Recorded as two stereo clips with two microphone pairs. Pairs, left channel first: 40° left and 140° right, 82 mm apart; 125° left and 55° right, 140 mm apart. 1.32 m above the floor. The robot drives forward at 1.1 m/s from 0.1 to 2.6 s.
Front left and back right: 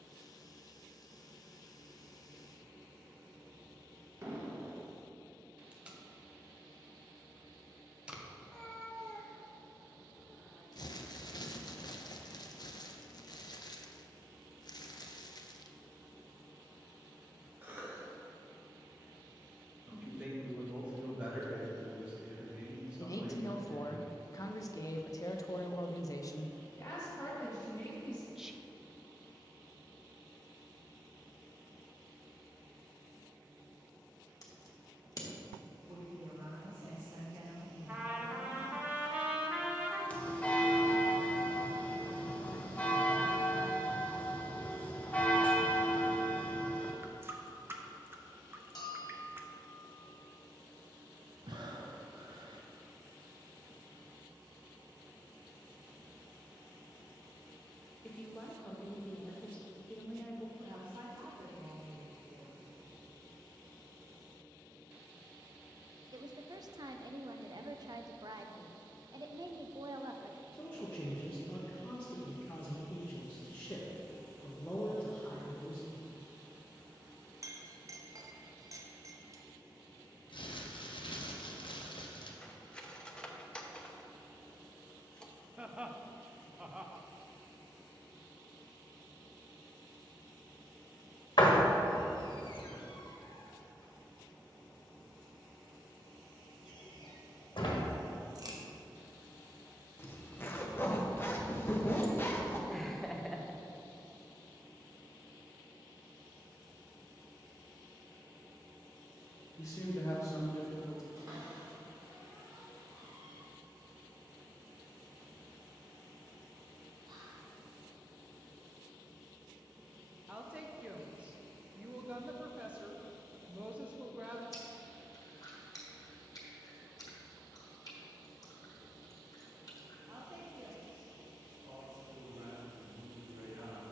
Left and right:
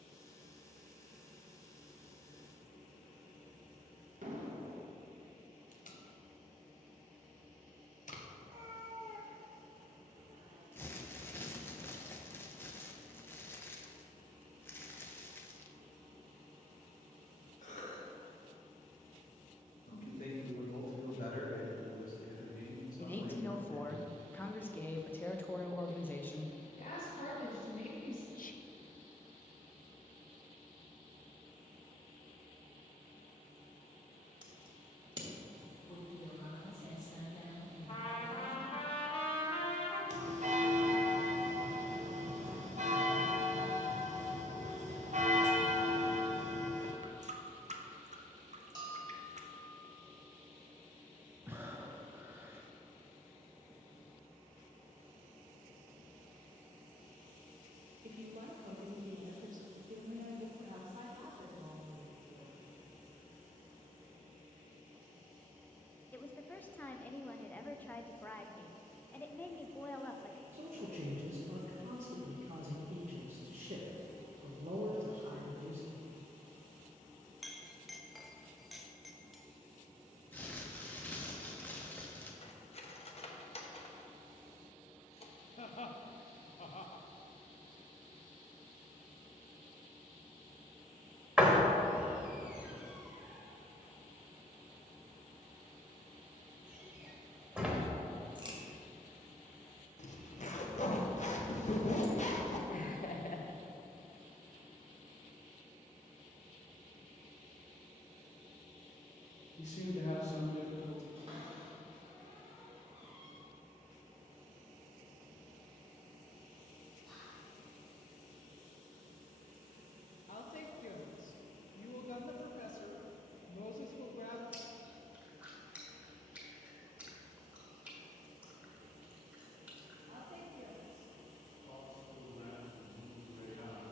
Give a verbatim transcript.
In eighteen oh four, Congress gave a territorial organization gas cartridge to make these cheap. If you run a company who enters the man will perhaps buy half of the volume of the field. It was the first time anyone had ever tried to bribe me, and it made me boil up like a Social changes are constantly causing agents to shift from lower to higher wisdom. You seem to have some difficulty. I'll take Jones. You will gun the professor. Moses will grab... I'll take Jones. Fox will grab the blue gray eye.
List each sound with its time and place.
4.2 s an explosion: 85° right, 1.3 m
5.7 s tape being pulled: 145° left, 0.9 m
8.4 s a cat meowing: 35° right, 1.4 m
10.7 s crumpling: 50° left, 0.6 m
17.6 s a cough: 155° left, 1.6 m
19.9 s a man speaking: 145° left, 1.6 m
23.0 s a man speaking: 50° left, 0.6 m
26.8 s a woman speaking: 100° left, 2.5 m
28.4 s whispering: 135° left, 0.6 m
34.4 s scissors: straight ahead, 1.3 m
35.8 s a woman speaking: 170° right, 2 m
37.9 s a trumpet: 155° left, 0.9 m
40.1 s a bell: 30° right, 0.7 m
47.0 s a running tap: 80° right, 0.6 m
48.8 s a bell: straight ahead, 1.5 m
51.5 s breathing: 130° right, 0.7 m
58.0 s a woman speaking: 35° right, 1.5 m
60.6 s a woman speaking: 110° right, 2.5 m
66.1 s a woman speaking: 160° right, 0.6 m
70.5 s a man speaking: 30° right, 1.0 m
77.4 s a clink: 145° right, 0.7 m
80.3 s crumpling: 45° left, 0.8 m
82.4 s cutlery clinking: 115° left, 0.7 m
85.6 s laughter: 145° left, 0.6 m
91.4 s a door slam: 25° left, 1.2 m
98.3 s a crack: 110° right, 0.9 m
100.0 s a zipper: 100° left, 0.7 m
102.7 s laughter: 125° left, 0.6 m
109.6 s a man speaking: 90° left, 1.8 m
111.2 s a cupboard door: 105° right, 2 m
117.0 s whispering: 150° right, 0.8 m
120.3 s a woman speaking: 145° left, 0.6 m
124.5 s chewing: 20° left, 1.4 m
130.1 s a woman speaking: 80° right, 0.8 m
131.4 s a man speaking: 175° left, 2.5 m